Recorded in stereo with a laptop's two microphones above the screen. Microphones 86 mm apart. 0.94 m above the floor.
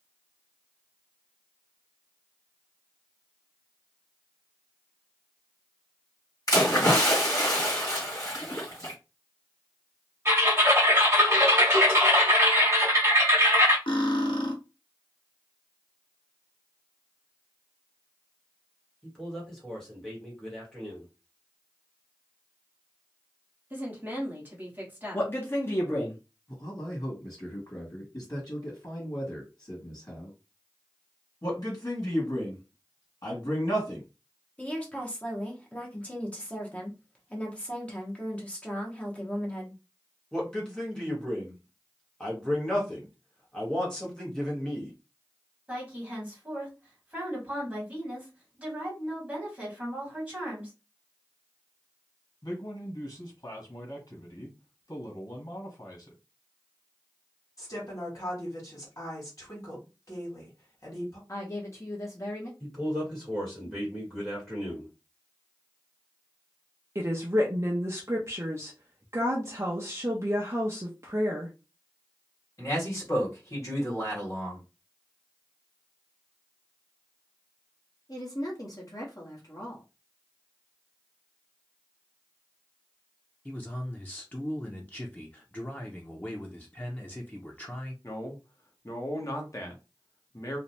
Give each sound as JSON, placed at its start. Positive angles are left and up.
{"t": 6.5, "sound": "a splash", "side_deg": 45, "distance_m": 1.7}
{"t": 10.2, "sound": "typing on a keyboard", "side_deg": -35, "distance_m": 1.3}
{"t": 13.9, "sound": "cutlery clinking", "side_deg": 70, "distance_m": 0.9}
{"t": 19.0, "sound": "a man speaking", "side_deg": 5, "distance_m": 1.1}
{"t": 23.7, "sound": "a woman speaking", "side_deg": -25, "distance_m": 1.1}
{"t": 25.1, "sound": "a man speaking", "side_deg": 25, "distance_m": 0.6}
{"t": 26.5, "sound": "a man speaking", "side_deg": 50, "distance_m": 1.7}
{"t": 31.4, "sound": "a man speaking", "side_deg": 45, "distance_m": 1.7}
{"t": 34.6, "sound": "a woman speaking", "side_deg": 15, "distance_m": 0.8}
{"t": 40.3, "sound": "a man speaking", "side_deg": 10, "distance_m": 1.1}
{"t": 45.7, "sound": "a woman speaking", "side_deg": -20, "distance_m": 1.4}
{"t": 52.4, "sound": "a man speaking", "side_deg": 50, "distance_m": 1.2}
{"t": 57.6, "sound": "a woman speaking", "side_deg": 40, "distance_m": 1.4}
{"t": 61.3, "sound": "a woman speaking", "side_deg": 35, "distance_m": 0.7}
{"t": 62.6, "sound": "a man speaking", "side_deg": 5, "distance_m": 1.2}
{"t": 67.0, "sound": "a woman speaking", "side_deg": -35, "distance_m": 0.5}
{"t": 72.6, "sound": "a man speaking", "side_deg": 40, "distance_m": 1.5}
{"t": 78.1, "sound": "a woman speaking", "side_deg": 45, "distance_m": 1.0}
{"t": 83.5, "sound": "a man speaking", "side_deg": 20, "distance_m": 0.5}
{"t": 88.0, "sound": "a man speaking", "side_deg": 40, "distance_m": 0.7}